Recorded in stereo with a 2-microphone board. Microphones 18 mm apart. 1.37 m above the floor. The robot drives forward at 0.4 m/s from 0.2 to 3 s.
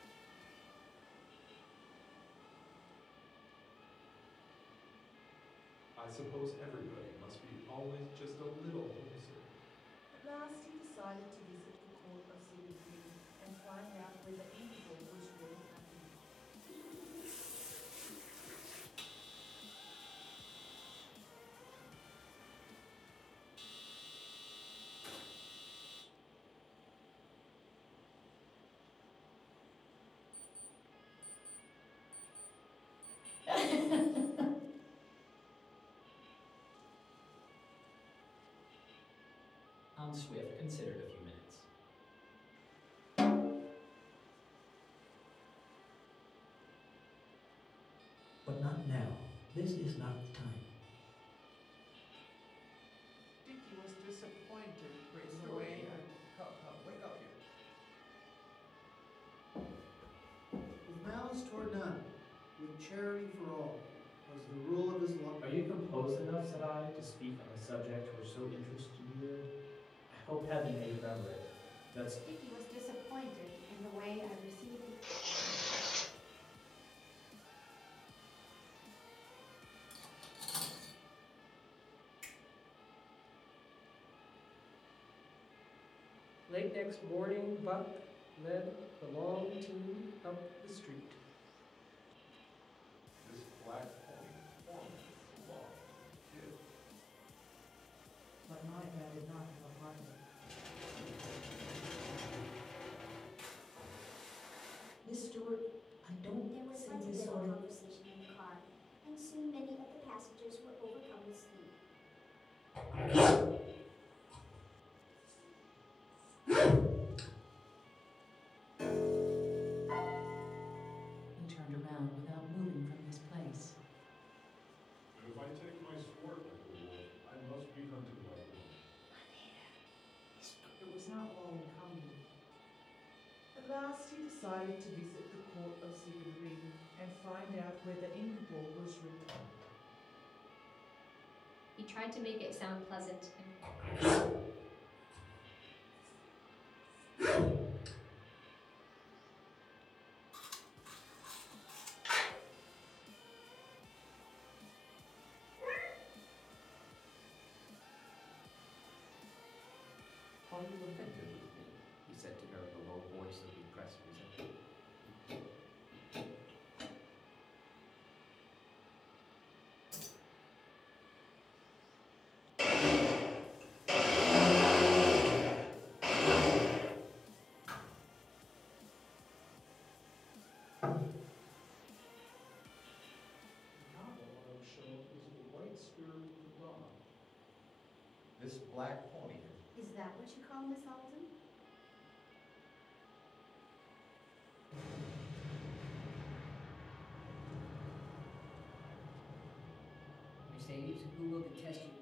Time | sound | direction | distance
6.0 | a man speaking | centre (ahead or behind) | 1.5 m
10.1 | a woman speaking | 5° right (ahead or behind) | 1.7 m
16.6 | a running tap | 50° right (ahead or behind) | 1.2 m
19.0 | a bell | 20° left (ahead or behind) | 1.5 m
25.0 | crushing | 5° right (ahead or behind) | 1.2 m
30.3 | an alarm clock | 45° left (ahead or behind) | 0.6 m
33.5 | a giggle | 30° left (ahead or behind) | 1.4 m
40.0 | a man speaking | 15° left (ahead or behind) | 1.5 m
43.2 | a snare drum | 20° left (ahead or behind) | 0.7 m
48.5 | a man speaking | 85° left | 0.9 m
53.5 | a woman speaking | 65° right (ahead or behind) | 0.5 m
55.1 | a man speaking | 85° right | 0.5 m
59.5 | footsteps | 20° left (ahead or behind) | 1.9 m
60.9 | a man speaking | 20° right (ahead or behind) | 0.8 m
65.4 | a man speaking | centre (ahead or behind) | 1.0 m
72.2 | a woman speaking | 55° right (ahead or behind) | 0.6 m
75.0 | tearing paper | 35° left (ahead or behind) | 1.0 m
79.9 | cutlery clinking | 25° left (ahead or behind) | 0.5 m
82.2 | a finger snap | 25° right (ahead or behind) | 1.7 m
86.5 | a woman speaking | 10° left (ahead or behind) | 0.5 m
93.2 | a man speaking | 50° right (ahead or behind) | 0.9 m
98.5 | a man speaking | 55° right (ahead or behind) | 1.2 m
100.4 | dishes clattering | 70° left (ahead or behind) | 0.8 m
103.4 | a splash | 45° left (ahead or behind) | 1.2 m
105.0 | a woman speaking | 70° left (ahead or behind) | 1.3 m
106.5 | a woman speaking | 30° right (ahead or behind) | 1.8 m
112.8 | a zipper | 85° left | 1.2 m
118.8 | a piano | 35° left (ahead or behind) | 1.0 m
121.4 | a woman speaking | 25° left (ahead or behind) | 0.7 m
125.1 | a man speaking | 25° right (ahead or behind) | 1.7 m
129.1 | whispering | 60° left (ahead or behind) | 0.9 m
130.8 | a woman speaking | 30° right (ahead or behind) | 1.2 m
133.6 | a woman speaking | 75° right (ahead or behind) | 0.5 m
139.2 | a microwave | 55° right (ahead or behind) | 0.7 m
141.8 | a woman speaking | 35° right (ahead or behind) | 0.9 m
143.6 | a zipper | 10° left (ahead or behind) | 1.8 m
150.3 | chewing | 40° left (ahead or behind) | 0.7 m
152.1 | a clap | 65° left (ahead or behind) | 0.7 m
155.6 | a cat meowing | 40° right (ahead or behind) | 1.0 m
160.5 | a man speaking | 45° right (ahead or behind) | 0.6 m
164.4 | ticking | 50° left (ahead or behind) | 1.4 m
169.9 | keys jangling | 10° right (ahead or behind) | 1.0 m
172.6 | a blender | 5° right (ahead or behind) | 1.8 m
177.7 | a thud | 30° right (ahead or behind) | 1.8 m
180.8 | knocking | 25° right (ahead or behind) | 1.0 m
183.7 | a man speaking | 55° right (ahead or behind) | 2.0 m
188.4 | a man speaking | 60° right (ahead or behind) | 0.8 m
189.8 | a woman speaking | 15° right (ahead or behind) | 0.9 m
194.7 | an explosion | 75° left (ahead or behind) | 1.3 m
200.5 | a man speaking | 5° left (ahead or behind) | 0.7 m